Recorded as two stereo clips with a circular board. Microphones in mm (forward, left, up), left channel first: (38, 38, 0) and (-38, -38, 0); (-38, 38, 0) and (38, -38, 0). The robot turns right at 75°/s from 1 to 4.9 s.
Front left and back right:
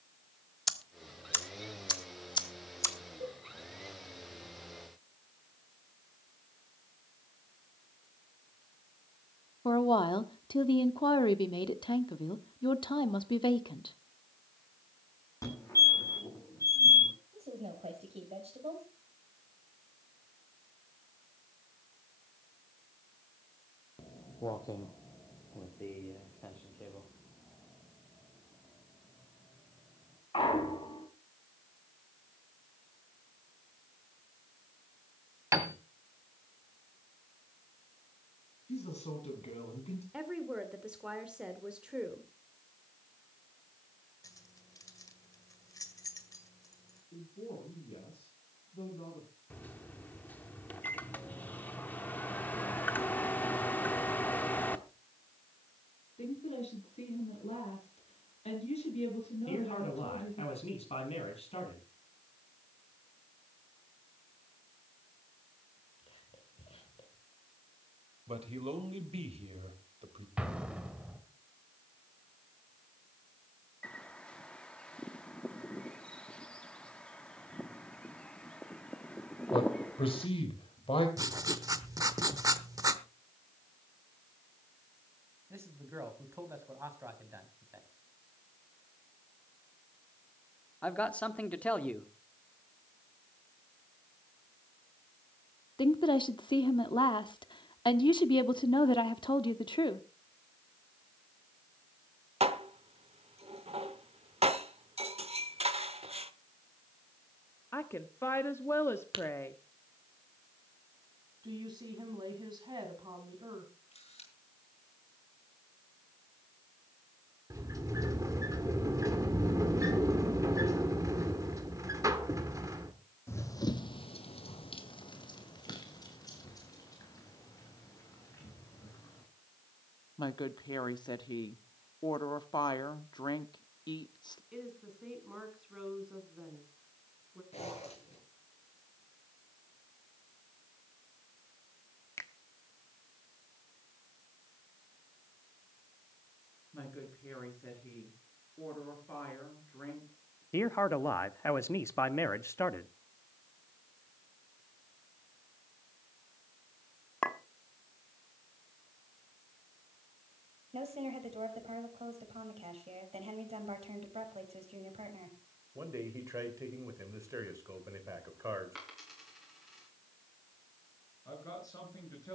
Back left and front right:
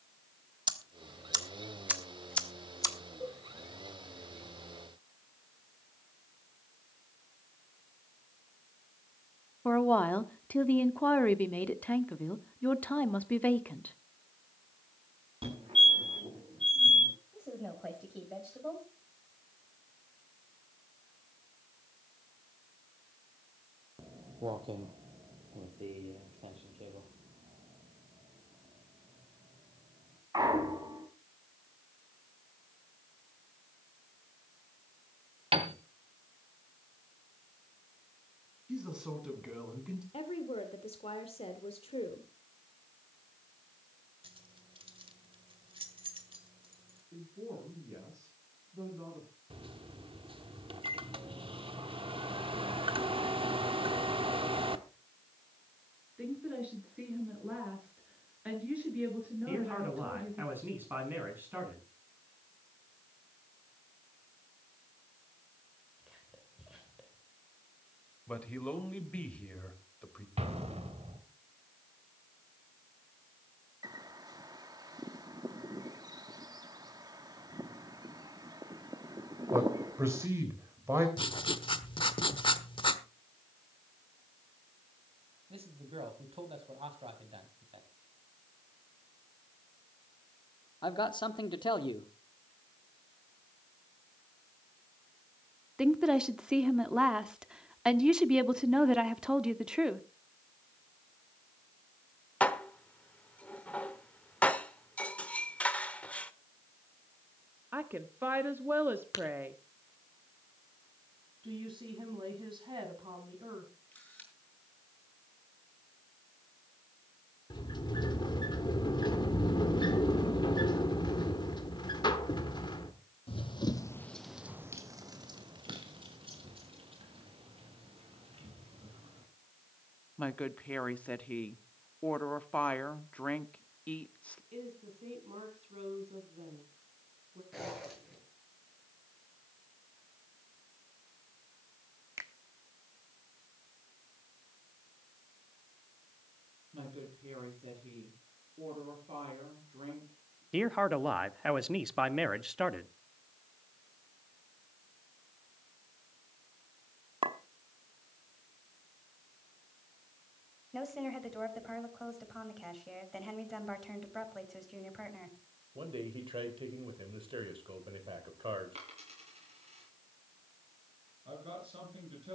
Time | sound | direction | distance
0.7 | ticking | 40° right | 1.5 m
3.2 | a cowbell | 135° right | 7.5 m
9.7 | a woman speaking | 65° left | 1.0 m
15.4 | a fire alarm | 15° right | 9.5 m
17.3 | a woman speaking | 130° right | 3.5 m
24.0 | footsteps | 10° left | 1.3 m
30.3 | a clunk | 10° left | 3.5 m
35.5 | a piano | 75° right | 1.8 m
38.7 | a man speaking | 40° left | 6.5 m
40.1 | a woman speaking | 145° left | 1.6 m
44.2 | keys jangling | 10° right | 1.9 m
47.1 | a man speaking | 15° left | 7.5 m
49.5 | a microwave | 25° right | 1.1 m
56.2 | a woman speaking | 35° left | 8 m
59.5 | a man speaking | 25° left | 7 m
66.0 | whispering | 40° left | 3 m
68.3 | a man speaking | 145° right | 2.5 m
70.4 | an explosion | 55° right | 2.0 m
73.8 | a bird | 30° right | 0.9 m
79.5 | a man speaking | 20° left | 3 m
81.2 | writing | 170° left | 1.1 m
85.5 | a man speaking | 70° right | 3 m
90.8 | a man speaking | 120° left | 1.3 m
95.8 | a woman speaking | 35° left | 1.0 m
102.4 | dishes clattering | 150° right | 1.1 m
107.7 | a woman speaking | 5° left | 0.9 m
109.1 | tapping | 170° right | 1.8 m
111.4 | a woman speaking | 85° right | 5 m
113.9 | a camera shutter | 60° left | 7 m
117.5 | a sliding door | 170° left | 1.8 m
123.3 | running footsteps | 110° left | 1.5 m
130.2 | a woman speaking | 65° left | 0.7 m
134.5 | a woman speaking | 50° right | 5 m
137.5 | a zipper | 45° left | 8 m
142.2 | a finger snap | straight ahead | 1.2 m
146.7 | a woman speaking | 25° right | 9.5 m
150.5 | a man speaking | 35° left | 0.6 m
157.2 | a clink | 30° right | 0.9 m
160.7 | a woman speaking | 135° right | 3.5 m
165.8 | a man speaking | 75° right | 3 m
168.8 | a dropped coin | 45° right | 8 m
171.2 | a man speaking | 10° right | 10 m